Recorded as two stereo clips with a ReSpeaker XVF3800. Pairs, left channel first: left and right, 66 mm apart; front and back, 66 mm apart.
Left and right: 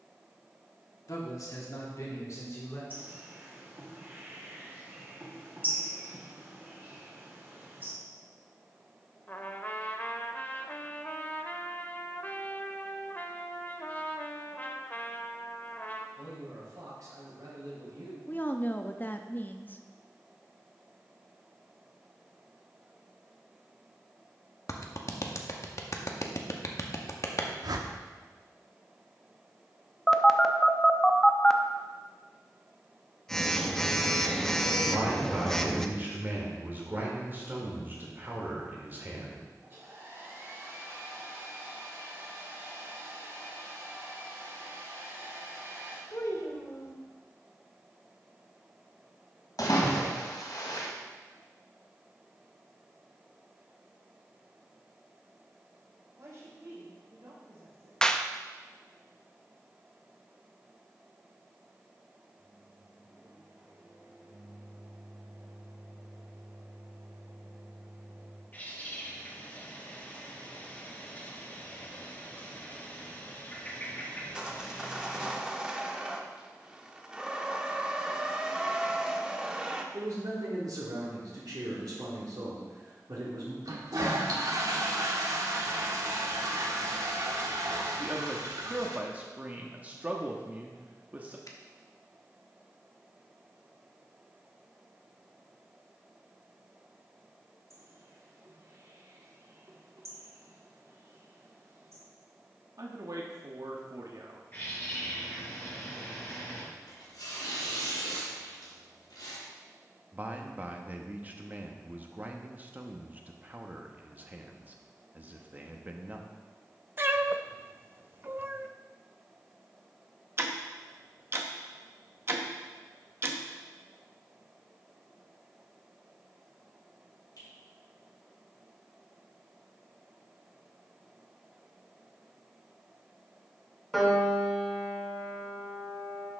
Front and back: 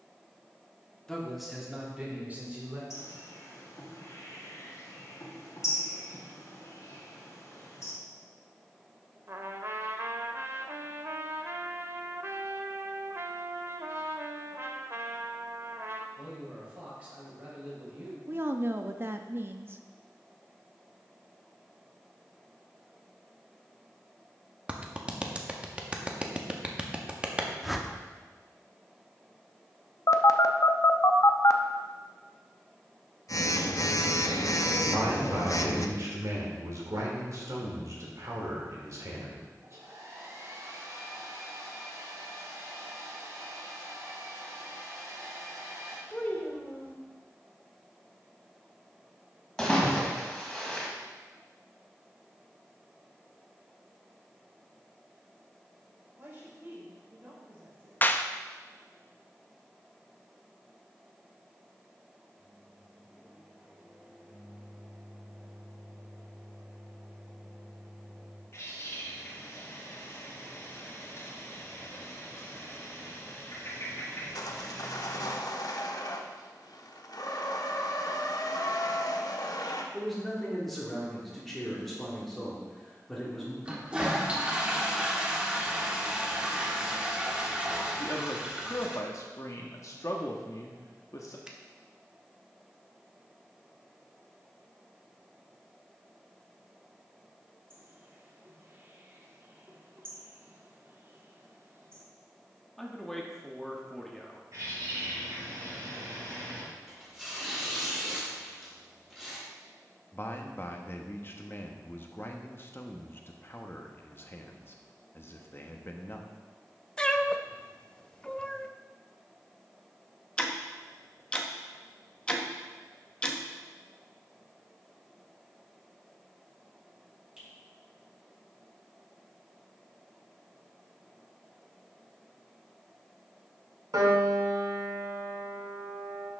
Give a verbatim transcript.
Douglas has not been here since you left. Though you are a fox, I would rather live with you. We all know what that means. Ryan found an aged man who was grinding stones to powder in his hand. Why should we, who don't possess it? There was nothing in the surroundings to cheer a desponding soul, but it was... The of a terrified scream struggled with me with... I've been awake for forty hours. By and by they reached a man who was grinding stones to powder in his hands, as if they had been nothing.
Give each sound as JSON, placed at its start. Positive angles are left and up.
{"t": 1.1, "sound": "a man speaking", "azimuth_deg": 80, "distance_m": 2.0}
{"t": 2.9, "sound": "a bird", "azimuth_deg": -35, "distance_m": 2.0}
{"t": 9.3, "sound": "a trumpet", "azimuth_deg": 145, "distance_m": 0.7}
{"t": 16.2, "sound": "a man speaking", "azimuth_deg": -110, "distance_m": 4.0}
{"t": 18.3, "sound": "a woman speaking", "azimuth_deg": 140, "distance_m": 0.6}
{"t": 24.7, "sound": "a clap", "azimuth_deg": 115, "distance_m": 0.9}
{"t": 27.6, "sound": "a whoosh", "azimuth_deg": -90, "distance_m": 0.8}
{"t": 30.1, "sound": "a phone buzzing", "azimuth_deg": 5, "distance_m": 0.6}
{"t": 34.9, "sound": "a man speaking", "azimuth_deg": -150, "distance_m": 2.5}
{"t": 39.6, "sound": "a hair dryer", "azimuth_deg": -140, "distance_m": 3.5}
{"t": 46.1, "sound": "a child speaking", "azimuth_deg": 60, "distance_m": 1.8}
{"t": 49.6, "sound": "a splash", "azimuth_deg": 80, "distance_m": 2.0}
{"t": 56.2, "sound": "a woman speaking", "azimuth_deg": -125, "distance_m": 3.5}
{"t": 58.0, "sound": "a clap", "azimuth_deg": 20, "distance_m": 0.5}
{"t": 62.4, "sound": "a microwave", "azimuth_deg": -120, "distance_m": 4.5}
{"t": 68.5, "sound": "a bird", "azimuth_deg": 30, "distance_m": 1.7}
{"t": 74.3, "sound": "sawing", "azimuth_deg": -15, "distance_m": 0.9}
{"t": 79.9, "sound": "a man speaking", "azimuth_deg": -85, "distance_m": 2.0}
{"t": 83.7, "sound": "a toilet flushing", "azimuth_deg": -105, "distance_m": 1.4}
{"t": 88.0, "sound": "a man speaking", "azimuth_deg": -25, "distance_m": 0.9}
{"t": 91.5, "sound": "a finger snap", "azimuth_deg": 105, "distance_m": 1.1}
{"t": 97.7, "sound": "a bird", "azimuth_deg": -130, "distance_m": 1.5}
{"t": 102.8, "sound": "a man speaking", "azimuth_deg": -85, "distance_m": 1.1}
{"t": 104.5, "sound": "a bird", "azimuth_deg": 150, "distance_m": 4.0}
{"t": 106.7, "sound": "tearing paper", "azimuth_deg": 95, "distance_m": 3.5}
{"t": 110.1, "sound": "a man speaking", "azimuth_deg": -40, "distance_m": 1.0}
{"t": 117.0, "sound": "a cat meowing", "azimuth_deg": -65, "distance_m": 0.5}
{"t": 120.4, "sound": "ticking", "azimuth_deg": -65, "distance_m": 0.9}
{"t": 127.4, "sound": "a finger snap", "azimuth_deg": 105, "distance_m": 4.5}
{"t": 133.9, "sound": "a piano", "azimuth_deg": 175, "distance_m": 1.7}